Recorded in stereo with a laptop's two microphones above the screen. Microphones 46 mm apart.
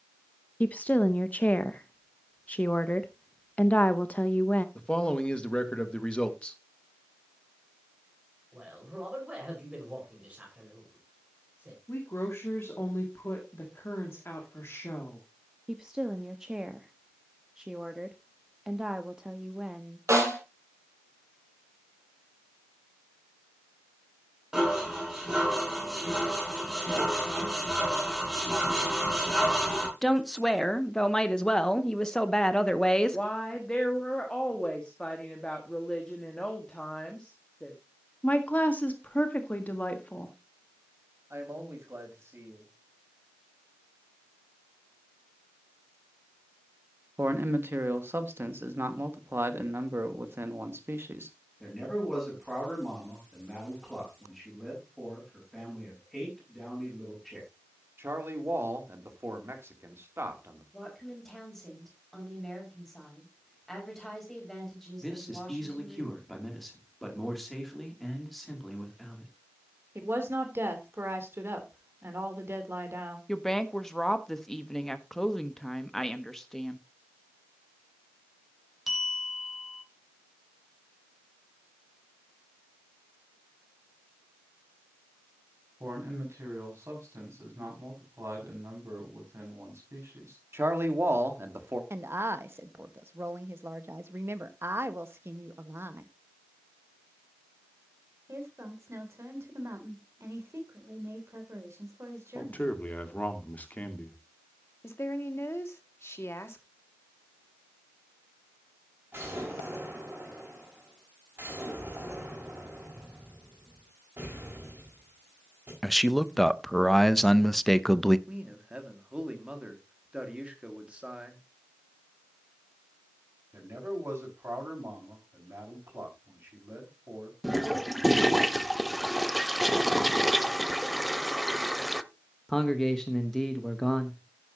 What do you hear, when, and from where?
0.6 s a woman speaking: 30° left (ahead or behind), 0.6 m
4.8 s a man speaking: 20° left (ahead or behind), 1.6 m
8.5 s a man speaking: 25° right (ahead or behind), 5 m
11.9 s a woman speaking: 60° left (ahead or behind), 2 m
15.7 s a woman speaking: 15° right (ahead or behind), 1.2 m
20.1 s a snare drum: 80° right, 5.5 m
24.5 s dishes clattering: 15° right (ahead or behind), 6.5 m
30.0 s a woman speaking: 15° left (ahead or behind), 0.9 m
33.1 s a woman speaking: 20° left (ahead or behind), 1.5 m
38.2 s a woman speaking: 35° left (ahead or behind), 1.4 m
41.3 s a man speaking: 65° right (ahead or behind), 5 m
47.2 s a man speaking: 60° right (ahead or behind), 1.5 m
51.6 s a man speaking: 5° right (ahead or behind), 6.5 m
58.0 s a man speaking: 60° right (ahead or behind), 2.5 m
60.7 s a woman speaking: 5° left (ahead or behind), 5 m
65.0 s a man speaking: centre (ahead or behind), 2.5 m
70.0 s a woman speaking: 55° right (ahead or behind), 3 m
73.3 s a woman speaking: 10° left (ahead or behind), 1.1 m
78.9 s a bell: 5° right (ahead or behind), 3.5 m
85.8 s a man speaking: 75° right (ahead or behind), 6 m
90.5 s a man speaking: 60° right (ahead or behind), 1.6 m
91.9 s a woman speaking: 55° right (ahead or behind), 1.2 m
98.3 s a woman speaking: 70° right (ahead or behind), 3 m
102.3 s a man speaking: 35° left (ahead or behind), 2 m
104.8 s a woman speaking: 65° left (ahead or behind), 1.9 m
109.1 s an explosion: 55° right (ahead or behind), 6 m
115.8 s a man speaking: 5° left (ahead or behind), 0.5 m
118.3 s a man speaking: 25° right (ahead or behind), 1.9 m
123.5 s a man speaking: 60° right (ahead or behind), 5 m
127.4 s a toilet flushing: centre (ahead or behind), 0.7 m
132.5 s a man speaking: 10° left (ahead or behind), 1.0 m